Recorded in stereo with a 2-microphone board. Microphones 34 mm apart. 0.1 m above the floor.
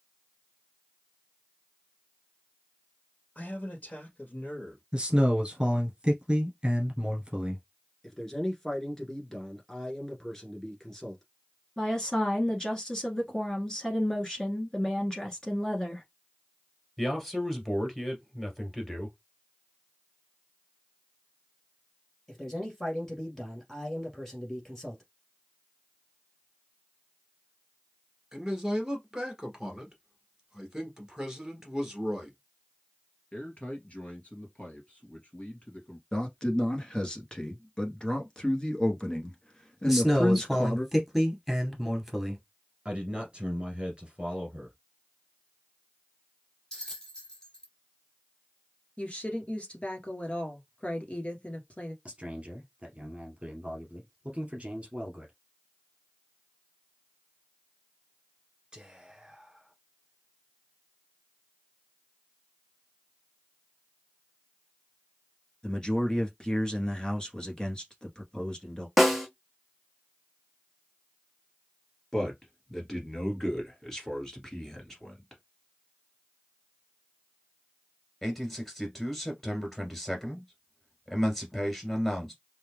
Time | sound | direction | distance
3.4 | a man speaking | 50° left (ahead or behind) | 1.7 m
4.9 | a man speaking | 25° right (ahead or behind) | 1.4 m
8.0 | a man speaking | 15° left (ahead or behind) | 1.2 m
11.8 | a woman speaking | 20° left (ahead or behind) | 1.2 m
17.0 | a man speaking | 10° left (ahead or behind) | 1.7 m
22.3 | a man speaking | 10° left (ahead or behind) | 2.5 m
28.3 | a man speaking | 15° right (ahead or behind) | 1.7 m
33.3 | a man speaking | 40° left (ahead or behind) | 1.9 m
36.1 | a man speaking | 25° left (ahead or behind) | 1.1 m
39.9 | a man speaking | centre (ahead or behind) | 1.8 m
42.9 | a man speaking | 30° right (ahead or behind) | 2.5 m
46.7 | a bell | 20° left (ahead or behind) | 2 m
49.0 | a woman speaking | 40° left (ahead or behind) | 1.4 m
52.0 | a man speaking | 35° right (ahead or behind) | 1.9 m
58.7 | whispering | 20° right (ahead or behind) | 1.4 m
65.6 | a man speaking | 25° left (ahead or behind) | 1.2 m
69.0 | a snare drum | 5° right (ahead or behind) | 1.5 m
72.1 | a man speaking | 10° left (ahead or behind) | 1.8 m
78.2 | a man speaking | 10° left (ahead or behind) | 2 m